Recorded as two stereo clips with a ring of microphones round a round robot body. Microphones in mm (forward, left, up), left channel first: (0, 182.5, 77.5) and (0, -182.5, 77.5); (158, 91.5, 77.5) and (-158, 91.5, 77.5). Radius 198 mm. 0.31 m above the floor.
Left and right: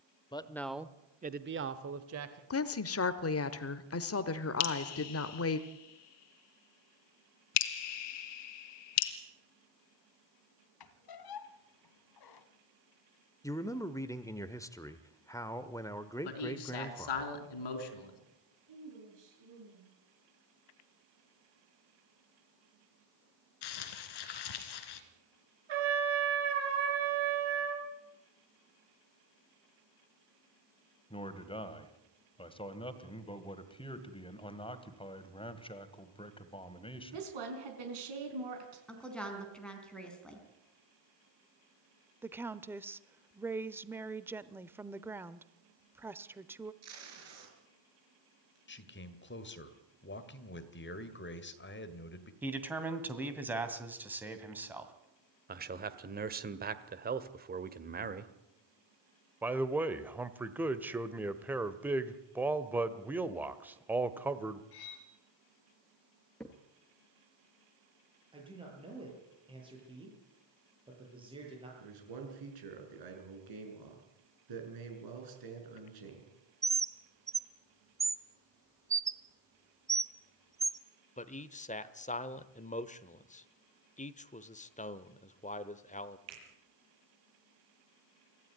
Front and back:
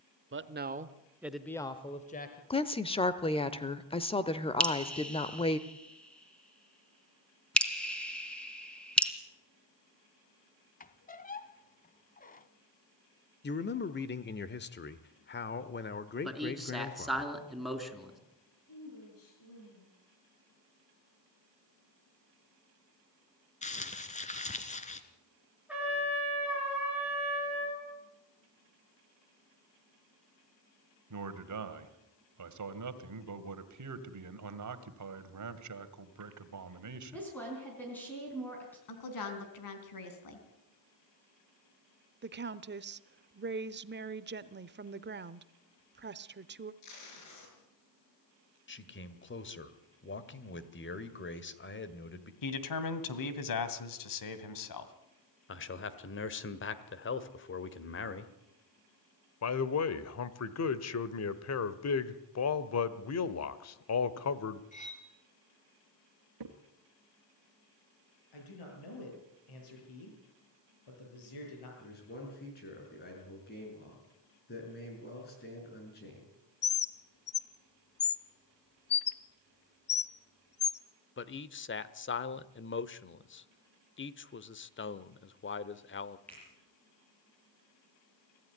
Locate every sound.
0.3 s a man speaking: 160° left, 1.3 m; by 2.4 s 55° right, 1.8 m
2.5 s a woman speaking: 65° left, 1.0 m
4.6 s dripping: 85° left, 2.5 m
10.8 s a squeak: 65° left, 1.6 m
13.4 s a man speaking: 15° left, 1.1 m
16.2 s a man speaking: 90° left, 4 m
18.7 s a woman speaking: 50° right, 7.5 m
23.6 s crumpling: 70° left, 2 m
25.7 s a trumpet: 95° right, 7 m
31.1 s a man speaking: 165° left, 2.0 m
37.1 s a woman speaking: 85° right, 4.5 m
38.9 s a woman speaking: 5° left, 4 m
42.2 s a woman speaking: 170° right, 1.0 m
46.8 s tape being pulled: 40° right, 6.5 m
48.7 s a man speaking: 40° left, 2 m
52.4 s a man speaking: 5° right, 2.5 m
55.5 s a man speaking: 35° right, 1.6 m
59.4 s a man speaking: 5° right, 1.4 m
64.7 s cutlery clinking: 65° left, 5 m
66.4 s a crack: straight behind, 2 m
68.3 s a man speaking: 15° right, 9 m
71.8 s a man speaking: 65° right, 6 m
76.6 s a bird: 15° right, 1.0 m
81.2 s a man speaking: 30° left, 1.1 m
86.3 s a finger snap: 85° right, 6.5 m